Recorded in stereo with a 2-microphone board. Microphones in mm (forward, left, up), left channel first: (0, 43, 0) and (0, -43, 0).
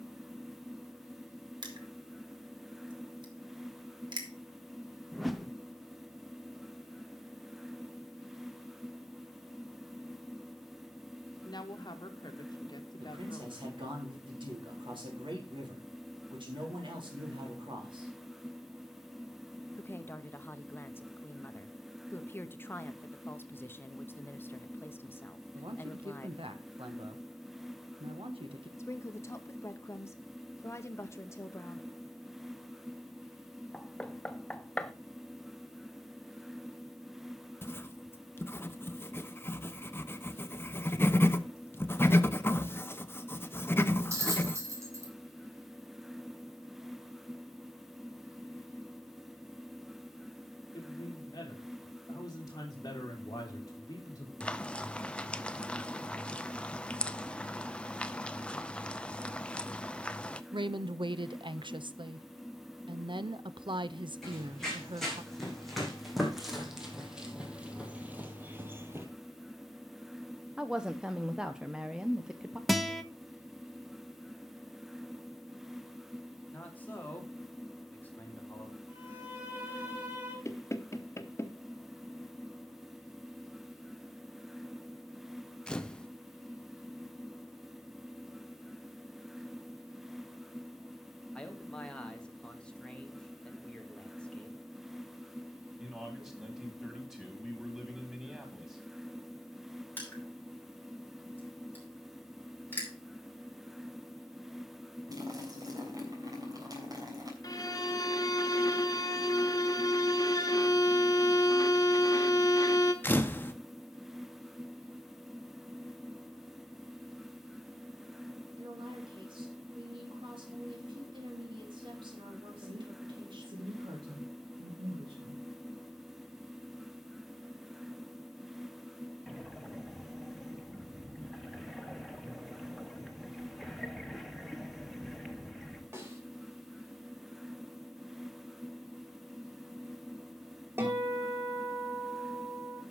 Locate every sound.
1.6 s crushing: 60° right (ahead or behind), 1.9 m
5.1 s a whoosh: centre (ahead or behind), 0.7 m
11.4 s a woman speaking: 55° left (ahead or behind), 1.0 m
13.0 s a man speaking: 70° right (ahead or behind), 4 m
19.8 s a woman speaking: 25° left (ahead or behind), 0.7 m
25.6 s a man speaking: 85° right, 1.3 m
28.8 s a woman speaking: 30° left (ahead or behind), 0.7 m
33.7 s knocking: 10° left (ahead or behind), 0.7 m
37.6 s writing: 25° left (ahead or behind), 0.7 m
44.1 s a bell: 35° right (ahead or behind), 3 m
50.7 s a man speaking: 45° left (ahead or behind), 3.5 m
54.4 s frying: 10° left (ahead or behind), 0.5 m
60.5 s a woman speaking: 65° right (ahead or behind), 0.5 m
64.2 s running footsteps: 5° left (ahead or behind), 4 m; by 69.1 s 30° right (ahead or behind), 1.6 m
70.6 s a woman speaking: 10° right (ahead or behind), 0.6 m
72.7 s a guitar: centre (ahead or behind), 0.8 m
76.5 s a man speaking: 20° left (ahead or behind), 2.5 m
78.9 s a violin: 25° right (ahead or behind), 3.5 m
80.5 s knocking: 30° left (ahead or behind), 1.0 m
85.7 s a camera shutter: 10° left (ahead or behind), 0.6 m
91.3 s a man speaking: 10° left (ahead or behind), 1.8 m
95.8 s a man speaking: 15° right (ahead or behind), 2.5 m
100.0 s crushing: 20° left (ahead or behind), 5.5 m
105.1 s a splash: 45° right (ahead or behind), 3.5 m
107.4 s a violin: 40° left (ahead or behind), 1.3 m
113.0 s a camera shutter: 20° left (ahead or behind), 0.9 m
118.6 s a woman speaking: 65° right (ahead or behind), 4 m
122.5 s a woman speaking: 85° right, 3.5 m
129.3 s breathing: centre (ahead or behind), 1.2 m
135.9 s a snare drum: 30° right (ahead or behind), 3 m
140.8 s a guitar: 25° right (ahead or behind), 5 m